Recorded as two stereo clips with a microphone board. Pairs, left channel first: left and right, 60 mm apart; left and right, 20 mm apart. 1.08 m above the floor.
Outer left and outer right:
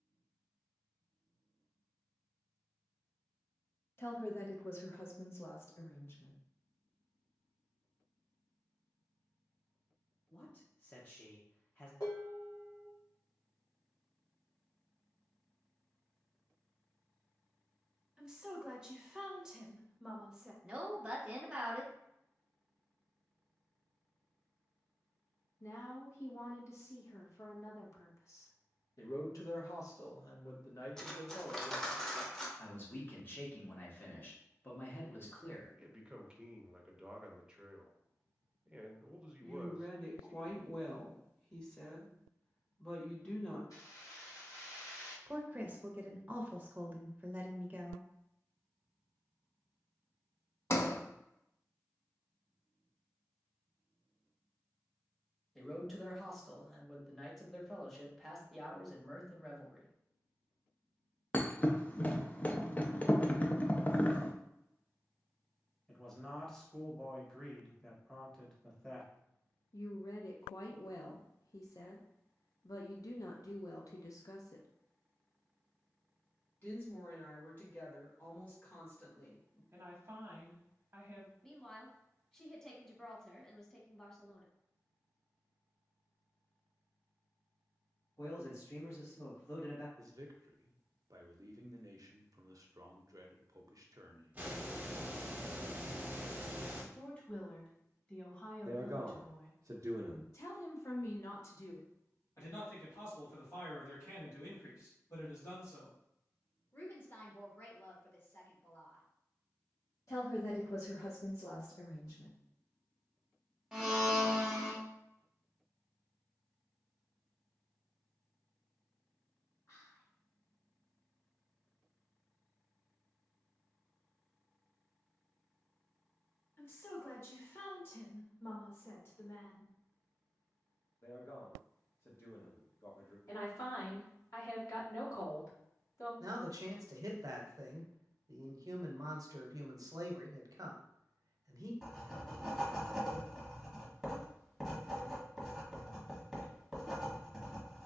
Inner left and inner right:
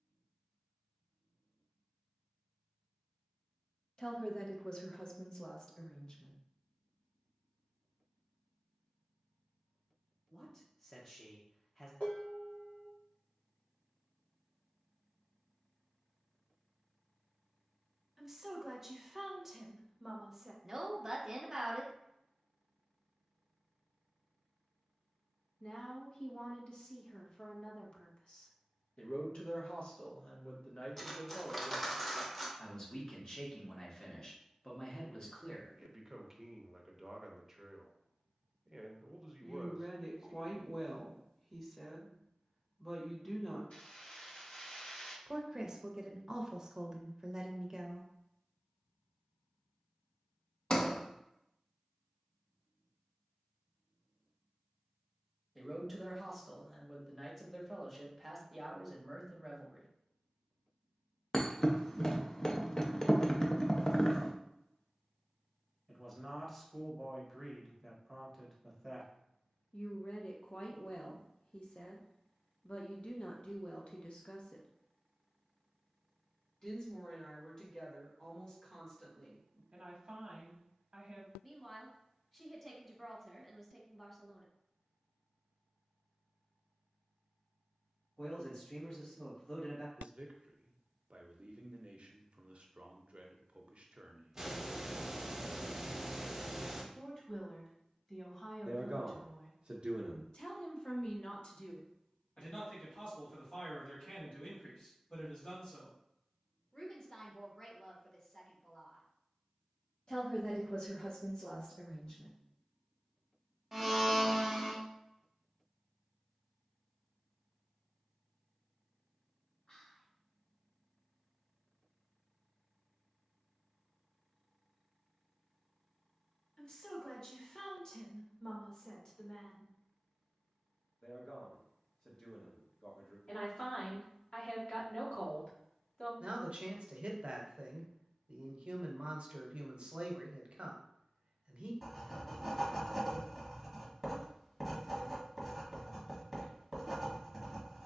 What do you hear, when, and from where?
4.0 s a woman speaking: 45° left (ahead or behind), 0.8 m
10.3 s a man speaking: 25° left (ahead or behind), 0.7 m
12.0 s dishes clattering: 85° left, 1.6 m
18.2 s a woman speaking: 10° right (ahead or behind), 0.9 m
20.6 s a woman speaking: 20° right (ahead or behind), 0.6 m
25.6 s a woman speaking: 55° left (ahead or behind), 1.1 m
29.0 s a man speaking: 75° left (ahead or behind), 1.2 m
31.0 s cutlery clinking: 10° left (ahead or behind), 0.7 m
32.6 s a man speaking: 35° left (ahead or behind), 1.2 m
35.8 s a man speaking: 15° right (ahead or behind), 0.7 m
39.4 s a woman speaking: 15° left (ahead or behind), 1.4 m
43.7 s keys jangling: 80° left, 1.4 m
45.3 s a woman speaking: 25° right (ahead or behind), 0.5 m
50.7 s a sliding door: 50° left (ahead or behind), 0.5 m
55.5 s a man speaking: centre (ahead or behind), 1.2 m
61.3 s a thud: 25° left (ahead or behind), 0.5 m
65.9 s a man speaking: 5° left (ahead or behind), 1.1 m
69.7 s a woman speaking: 70° left (ahead or behind), 0.5 m
76.6 s a woman speaking: 40° left (ahead or behind), 1.9 m
79.7 s a woman speaking: 45° right (ahead or behind), 1.0 m
81.4 s a woman speaking: 10° left (ahead or behind), 1.0 m
88.2 s a man speaking: 65° left (ahead or behind), 1.8 m
90.0 s a man speaking: 80° right, 0.6 m
94.3 s a hiss: 25° right (ahead or behind), 0.8 m
96.9 s a woman speaking: 20° left (ahead or behind), 1.2 m
98.7 s a man speaking: 65° right (ahead or behind), 0.5 m
100.3 s a woman speaking: 55° left (ahead or behind), 0.9 m
102.4 s a man speaking: 65° left (ahead or behind), 1.8 m
106.7 s a woman speaking: 35° left (ahead or behind), 1.1 m
110.1 s a woman speaking: 65° left (ahead or behind), 1.1 m
113.7 s a blender: 10° right (ahead or behind), 0.7 m
119.7 s whispering: 55° left (ahead or behind), 1.8 m
126.6 s a woman speaking: 45° left (ahead or behind), 1.2 m
131.0 s a man speaking: 40° left (ahead or behind), 1.2 m
133.3 s a woman speaking: 70° left (ahead or behind), 1.8 m
136.2 s a man speaking: 85° right, 0.8 m
141.8 s writing: centre (ahead or behind), 1.1 m